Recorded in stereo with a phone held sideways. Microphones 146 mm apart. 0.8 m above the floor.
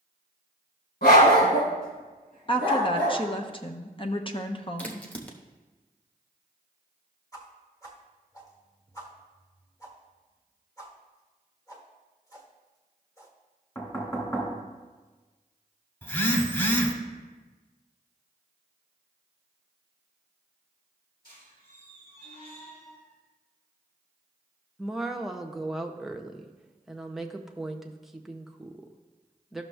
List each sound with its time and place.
1.0 s a dog barking: 75° left (ahead or behind), 1.7 m; by 3.2 s 80° left, 3 m
2.5 s a woman speaking: 35° left (ahead or behind), 0.6 m
4.8 s a crack: 10° left (ahead or behind), 0.9 m
7.3 s a whoosh: 20° left (ahead or behind), 1.0 m
13.8 s knocking: 20° left (ahead or behind), 2.5 m
16.0 s a phone buzzing: 15° left (ahead or behind), 1.0 m
21.2 s a squeak: 85° left, 3 m
24.8 s a woman speaking: centre (ahead or behind), 0.6 m